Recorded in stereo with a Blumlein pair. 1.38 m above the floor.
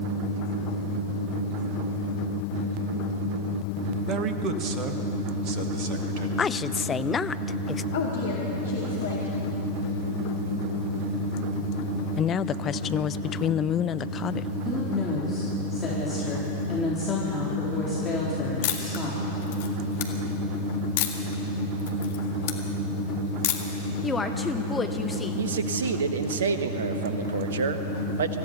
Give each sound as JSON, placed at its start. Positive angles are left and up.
{"t": 4.1, "sound": "a man speaking", "azimuth_deg": -35, "distance_m": 1.6}
{"t": 6.4, "sound": "a woman speaking", "azimuth_deg": 20, "distance_m": 0.6}
{"t": 7.9, "sound": "a woman speaking", "azimuth_deg": 60, "distance_m": 2.5}
{"t": 12.2, "sound": "a woman speaking", "azimuth_deg": 25, "distance_m": 0.5}
{"t": 14.7, "sound": "a woman speaking", "azimuth_deg": 20, "distance_m": 4.0}
{"t": 18.6, "sound": "a camera shutter", "azimuth_deg": 55, "distance_m": 1.9}
{"t": 24.0, "sound": "a woman speaking", "azimuth_deg": 10, "distance_m": 1.0}
{"t": 25.4, "sound": "a man speaking", "azimuth_deg": -65, "distance_m": 1.5}